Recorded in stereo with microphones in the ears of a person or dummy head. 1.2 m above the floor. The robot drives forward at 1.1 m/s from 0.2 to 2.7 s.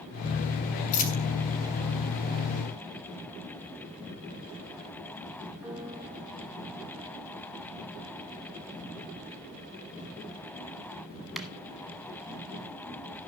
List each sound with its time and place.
0.9 s a dropped coin: 45° left (ahead or behind), 2.5 m; by 1.2 s 50° left (ahead or behind), 2.5 m
5.6 s a piano: centre (ahead or behind), 4 m
11.4 s a clap: 5° left (ahead or behind), 2.0 m